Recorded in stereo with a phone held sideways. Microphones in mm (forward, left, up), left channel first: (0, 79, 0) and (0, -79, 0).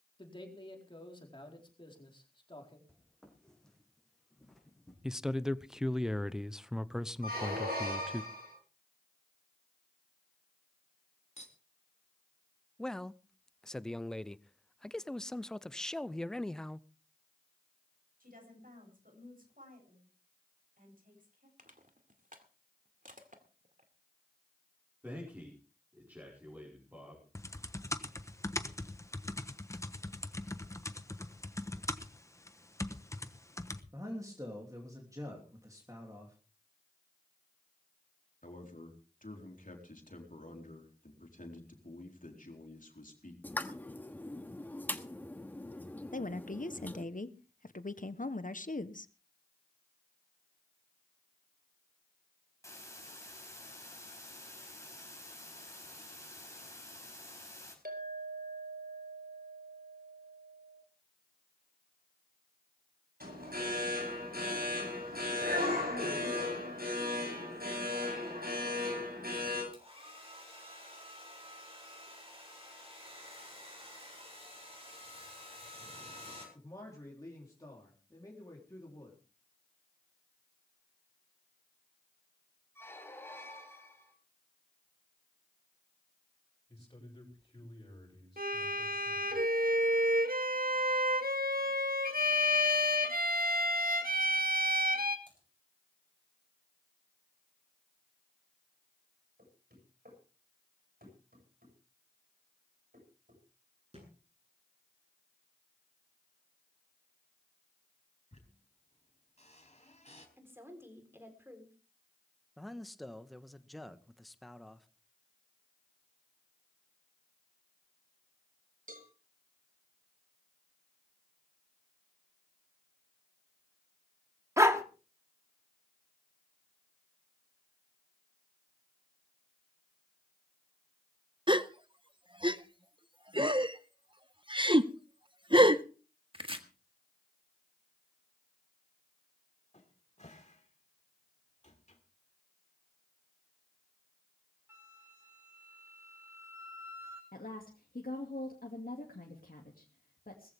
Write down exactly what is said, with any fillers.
Sedately it goes about its business, stalking. He studied their peculiarities from a personal point of view, too. Well, said the young lady, I guess there was some sort of show here anyhow. She doesn't bounce, but moves quietly and takes care. Thanky, ejaculated Bob. Behind the stove, there was a jug with the spout off. However, Durham kept his temper under and pretended to believe that Julius was speaking. They went after you, said Davy, after we came home with our shoes. Marjorie leading Star, they made their way through the wood. He studied their peculiarities. So indeed, it had proved. Behind the stove, there was a jug with the spout off. At last, he got a hold of another kind of cabbage, but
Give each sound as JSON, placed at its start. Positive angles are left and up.
{"t": 0.2, "sound": "a man speaking", "side_deg": 30, "distance_m": 4.0}
{"t": 2.9, "sound": "footsteps", "side_deg": 5, "distance_m": 5.0}
{"t": 5.0, "sound": "a man speaking", "side_deg": -5, "distance_m": 0.8}
{"t": 7.2, "sound": "a squeak", "side_deg": -80, "distance_m": 9.5}
{"t": 11.4, "sound": "a clink", "side_deg": 45, "distance_m": 2.5}
{"t": 12.8, "sound": "a man speaking", "side_deg": 5, "distance_m": 0.6}
{"t": 18.2, "sound": "a woman speaking", "side_deg": -65, "distance_m": 8.5}
{"t": 21.6, "sound": "crushing", "side_deg": -60, "distance_m": 2.0}
{"t": 25.0, "sound": "a man speaking", "side_deg": -15, "distance_m": 5.0}
{"t": 27.4, "sound": "typing on a keyboard", "side_deg": 20, "distance_m": 1.1}
{"t": 33.9, "sound": "a man speaking", "side_deg": -20, "distance_m": 3.0}
{"t": 38.4, "sound": "a man speaking", "side_deg": 60, "distance_m": 4.0}
{"t": 43.4, "sound": "a pop", "side_deg": 10, "distance_m": 1.1}
{"t": 46.1, "sound": "a woman speaking", "side_deg": 60, "distance_m": 1.1}
{"t": 52.6, "sound": "a hiss", "side_deg": 20, "distance_m": 5.0}
{"t": 57.9, "sound": "a clink", "side_deg": -75, "distance_m": 5.0}
{"t": 63.2, "sound": "an alarm", "side_deg": -80, "distance_m": 9.0}
{"t": 69.7, "sound": "a hair dryer", "side_deg": -40, "distance_m": 7.0}
{"t": 76.5, "sound": "a man speaking", "side_deg": 20, "distance_m": 3.5}
{"t": 82.8, "sound": "a squeak", "side_deg": 15, "distance_m": 2.5}
{"t": 86.7, "sound": "a man speaking", "side_deg": 25, "distance_m": 7.0}
{"t": 88.4, "sound": "a violin", "side_deg": -70, "distance_m": 2.0}
{"t": 95.3, "sound": "typing on a keyboard", "side_deg": -35, "distance_m": 7.5}
{"t": 99.4, "sound": "knocking", "side_deg": -75, "distance_m": 7.5}
{"t": 103.9, "sound": "a thud", "side_deg": -45, "distance_m": 8.5}
{"t": 108.3, "sound": "a squeak", "side_deg": 45, "distance_m": 3.5}
{"t": 110.4, "sound": "a woman speaking", "side_deg": -15, "distance_m": 4.0}
{"t": 112.6, "sound": "a man speaking", "side_deg": 0, "distance_m": 1.2}
{"t": 118.9, "sound": "a cowbell", "side_deg": -60, "distance_m": 3.5}
{"t": 124.6, "sound": "a dog barking", "side_deg": -20, "distance_m": 1.3}
{"t": 131.5, "sound": "a gasp", "side_deg": -30, "distance_m": 0.7}
{"t": 136.3, "sound": "chopping", "side_deg": -35, "distance_m": 1.6}
{"t": 139.7, "sound": "a cupboard door", "side_deg": 50, "distance_m": 2.5}
{"t": 144.7, "sound": "a flute", "side_deg": -15, "distance_m": 6.0}
{"t": 147.3, "sound": "a woman speaking", "side_deg": 70, "distance_m": 2.5}